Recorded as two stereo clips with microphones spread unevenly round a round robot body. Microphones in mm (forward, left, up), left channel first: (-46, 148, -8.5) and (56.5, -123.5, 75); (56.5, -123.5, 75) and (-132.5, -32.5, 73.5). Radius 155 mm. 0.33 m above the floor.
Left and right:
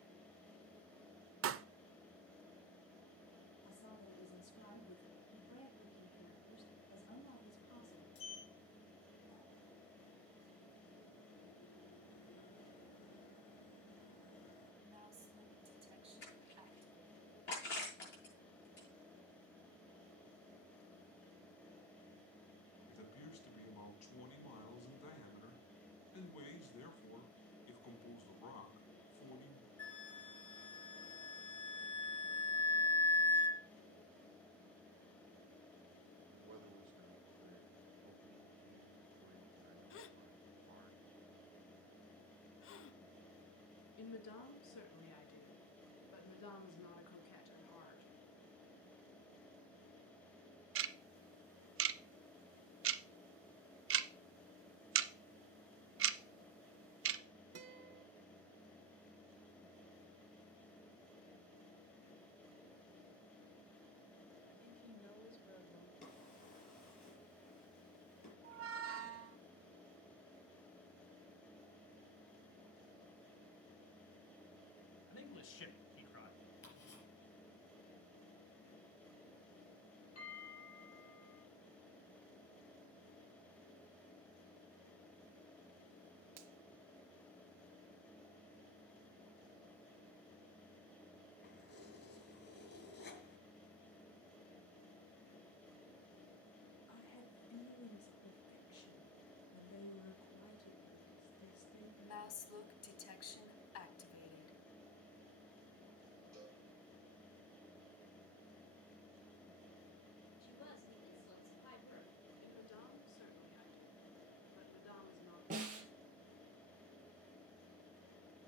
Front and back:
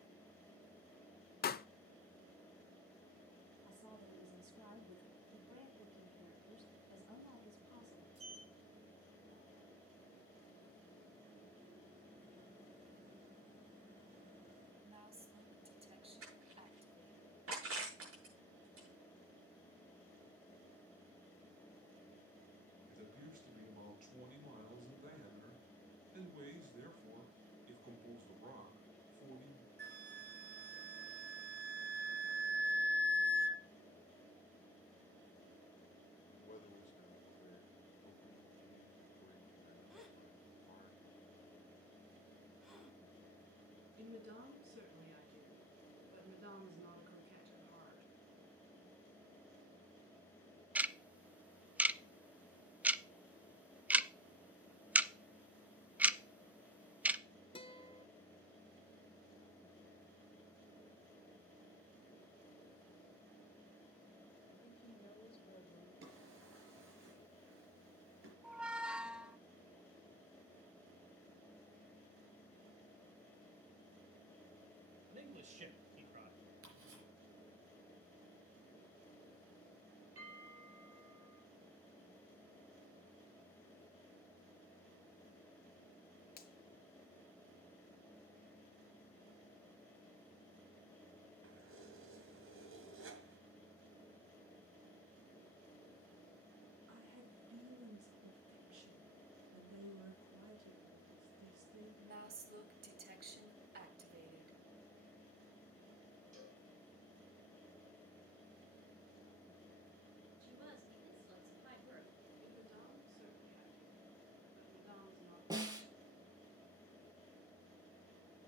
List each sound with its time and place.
1.4 s a pop: 25° right, 0.5 m
3.6 s a woman speaking: 155° left, 8.5 m
8.2 s a sliding door: 85° left, 2.5 m
14.8 s a woman speaking: 145° right, 3.5 m
16.2 s crushing: 160° left, 8 m
22.9 s a man speaking: 105° left, 3 m
29.8 s a flute: 170° right, 2.5 m
36.3 s a man speaking: 30° right, 1.5 m
39.9 s a gasp: 65° left, 0.6 m
44.0 s a woman speaking: 105° left, 4 m
50.8 s ticking: 120° right, 0.6 m
57.5 s a guitar: 65° right, 1.0 m
64.5 s a woman speaking: 35° left, 1.7 m
66.0 s a drawer: 175° left, 4.5 m
68.4 s a squeak: 120° right, 0.8 m
75.1 s a man speaking: 105° left, 2 m
76.6 s ticking: 165° left, 4.5 m
80.2 s a bell: 150° left, 6 m
86.4 s a finger snap: 65° right, 1.8 m
91.4 s keys jangling: 155° left, 1.9 m
96.9 s a woman speaking: 145° left, 4.5 m
102.0 s a woman speaking: 115° left, 2 m
106.3 s a cowbell: 155° right, 4 m
110.4 s a woman speaking: 155° left, 7.5 m
112.4 s a woman speaking: 90° left, 4 m
115.5 s a snare drum: 135° right, 2.5 m